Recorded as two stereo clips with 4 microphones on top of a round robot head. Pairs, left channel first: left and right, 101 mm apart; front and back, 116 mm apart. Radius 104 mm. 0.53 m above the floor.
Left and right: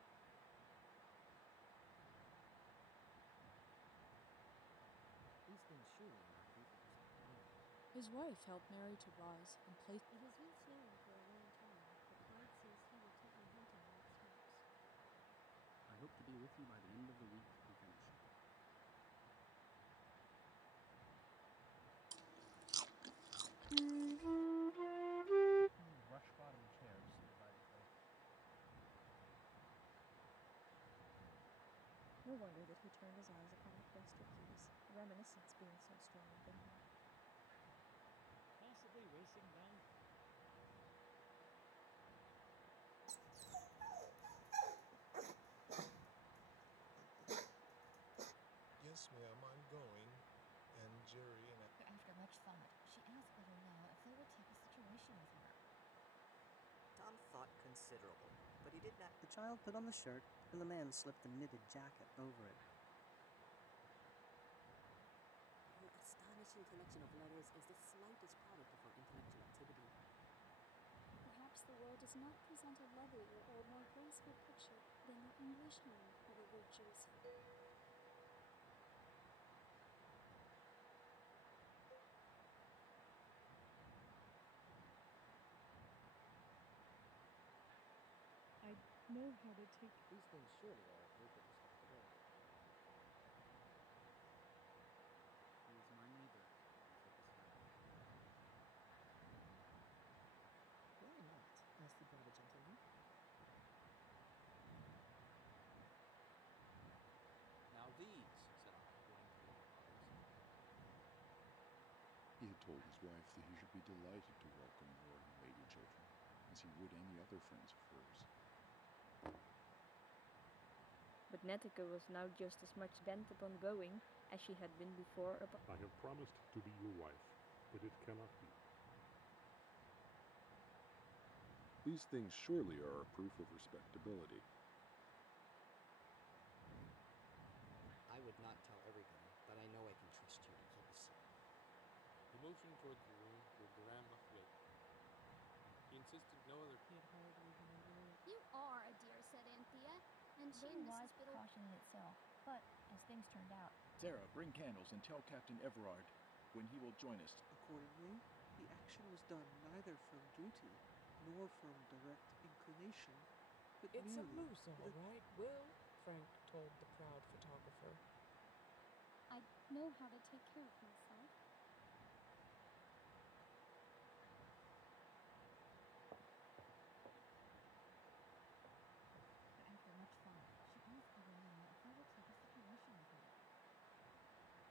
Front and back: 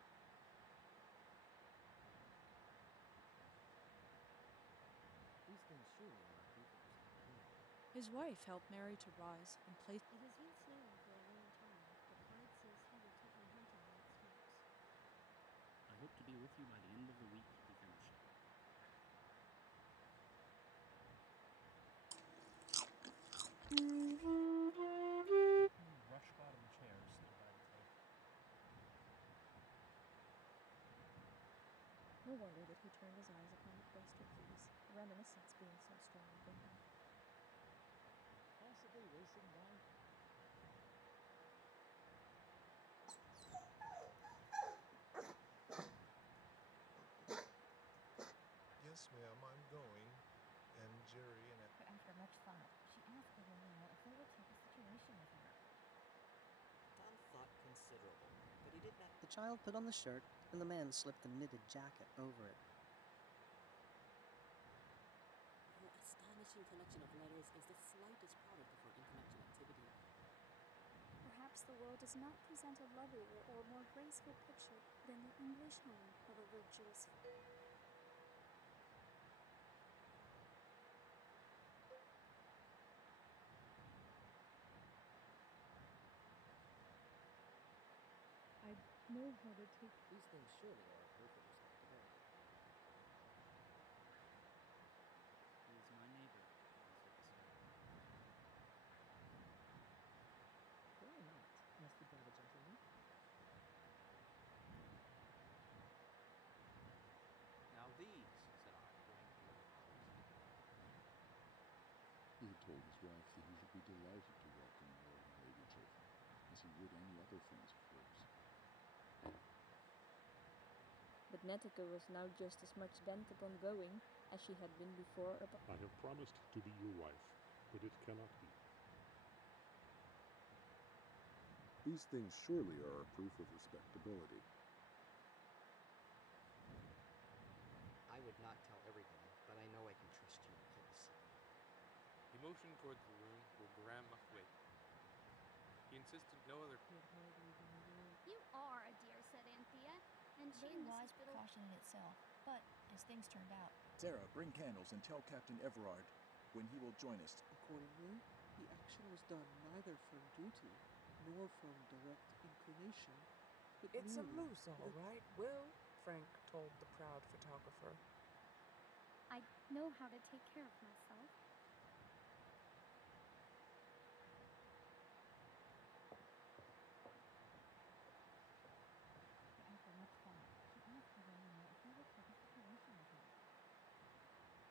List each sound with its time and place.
5.5 s a man speaking: 120° right
7.9 s a woman speaking: 85° left
10.1 s a woman speaking: 135° right
15.9 s a man speaking: 155° right
22.1 s chewing: 125° right
23.7 s a flute: 170° left
25.8 s a man speaking: 170° right
32.2 s a woman speaking: 125° right
38.6 s a man speaking: 115° right
43.1 s a dog barking: 95° right
48.8 s a man speaking: 85° right
51.8 s a woman speaking: 100° right
57.0 s a man speaking: 30° right
59.2 s a man speaking: 140° left
65.7 s a woman speaking: 145° right
71.2 s a woman speaking: 115° left
77.2 s a piano: 140° right
81.9 s a cowbell: 105° left
88.6 s a woman speaking: 95° right
90.1 s a man speaking: straight behind
95.7 s a man speaking: 165° right
101.0 s a man speaking: 95° right
107.7 s a man speaking: 100° right
112.4 s a man speaking: straight ahead
119.2 s knocking: straight ahead
121.3 s a woman speaking: 20° left
125.7 s a man speaking: 160° right
131.8 s a man speaking: 20° left
138.1 s a man speaking: 95° right
142.3 s a man speaking: 85° left
146.9 s a woman speaking: 80° right
148.3 s a woman speaking: 100° right
150.5 s a woman speaking: 165° left
154.0 s a man speaking: 150° left
157.5 s a woman speaking: 175° right
163.9 s a woman speaking: 120° left
169.3 s a woman speaking: 105° left
176.1 s footsteps: 65° right; by 179.4 s 95° right
179.6 s a woman speaking: 100° right